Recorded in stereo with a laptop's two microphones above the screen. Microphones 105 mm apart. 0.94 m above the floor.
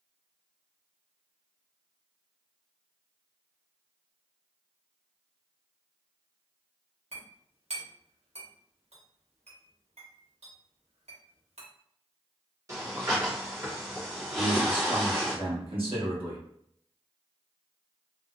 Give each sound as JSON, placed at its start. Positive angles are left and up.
{"t": 7.1, "sound": "a clink", "side_deg": -80, "distance_m": 1.0}
{"t": 12.7, "sound": "breathing", "side_deg": -30, "distance_m": 1.0}
{"t": 14.3, "sound": "a man speaking", "side_deg": -55, "distance_m": 1.2}